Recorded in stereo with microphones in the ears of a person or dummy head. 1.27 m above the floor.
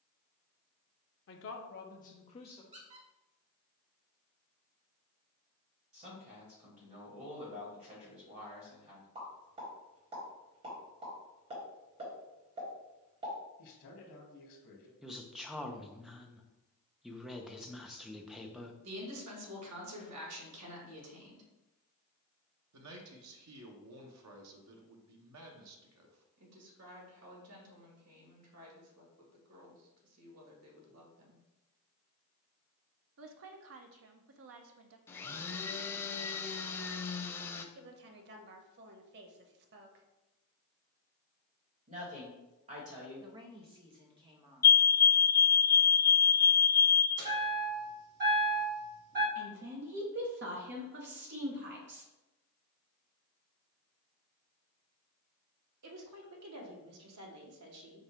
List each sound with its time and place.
1.3 s a woman speaking: 50° left (ahead or behind), 0.7 m; by 2.6 s 25° left (ahead or behind), 1.2 m
2.7 s a squeak: 35° right (ahead or behind), 1.0 m
5.9 s a man speaking: 35° right (ahead or behind), 1.5 m
9.2 s a pop: 30° right (ahead or behind), 1.5 m
13.6 s a man speaking: 70° left (ahead or behind), 1.1 m
15.0 s a woman speaking: centre (ahead or behind), 0.5 m
18.8 s a man speaking: 90° right, 1.6 m
22.7 s a man speaking: 80° right, 0.8 m
26.4 s a woman speaking: 80° right, 1.8 m
33.2 s a woman speaking: 65° right (ahead or behind), 0.6 m
35.1 s a blender: 15° left (ahead or behind), 0.5 m
37.8 s a woman speaking: 55° right (ahead or behind), 0.8 m
41.9 s a woman speaking: 35° right (ahead or behind), 1.4 m
43.2 s a woman speaking: 25° right (ahead or behind), 0.8 m
44.6 s a fire alarm: 20° left (ahead or behind), 1.0 m
47.2 s a chime: 55° right (ahead or behind), 2 m
49.4 s a woman speaking: 50° right (ahead or behind), 0.9 m
55.8 s a woman speaking: 75° right (ahead or behind), 1.1 m